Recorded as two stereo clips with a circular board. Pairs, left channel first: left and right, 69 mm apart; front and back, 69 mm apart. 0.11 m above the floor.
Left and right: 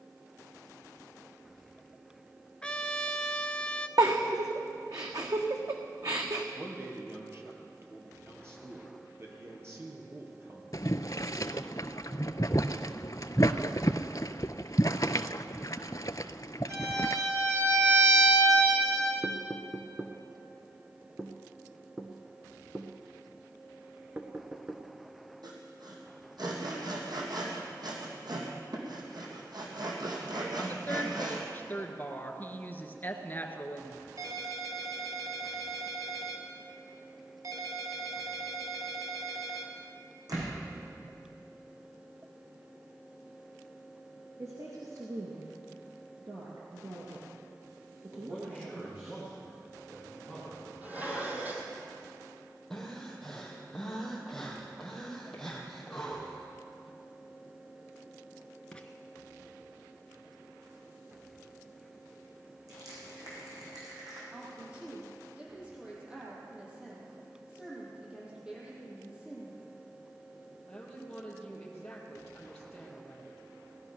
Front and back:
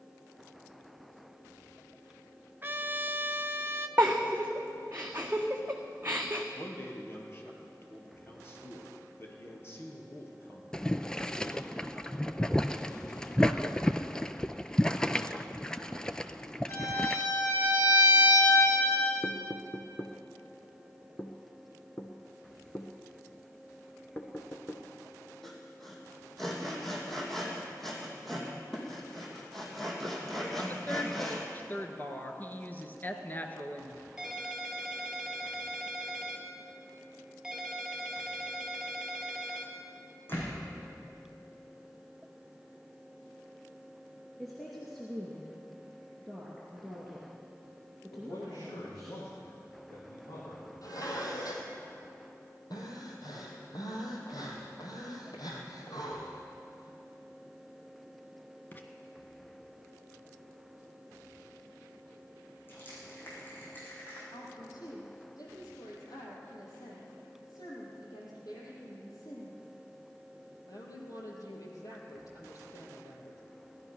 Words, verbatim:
One day the young shepherd told Count Sluch that he had seen a wolf coming. On the third page, third bar, he uses F natural in His face was serene, dark, delicate. I wasn't sure it was something that he covered. Often, too, Dickens' stories are, in a sense, sermons against very human sin. I always wanted you exactly to understand the writer.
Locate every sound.
2.6 s a trumpet: 155° left, 0.6 m
4.0 s a giggle: 120° right, 1.7 m
6.5 s a man speaking: 45° right, 3 m
10.7 s boiling: 80° left, 0.5 m
16.7 s a violin: 45° right, 5.5 m
19.2 s knocking: 35° right, 1.0 m
25.4 s sawing: 85° right, 3 m
30.6 s a woman speaking: 45° left, 1.4 m
34.2 s a ringtone: 100° right, 1.9 m
40.3 s a door slam: 60° right, 5 m
44.4 s a woman speaking: 90° right, 2.5 m
48.1 s a man speaking: 15° right, 6 m
50.8 s dishes clattering: 25° right, 2.5 m
52.7 s breathing: 5° left, 2.5 m
58.7 s writing: 25° left, 1.3 m
62.7 s crushing: 60° right, 6 m
64.3 s a woman speaking: 15° right, 4.5 m
70.7 s a woman speaking: 10° left, 3 m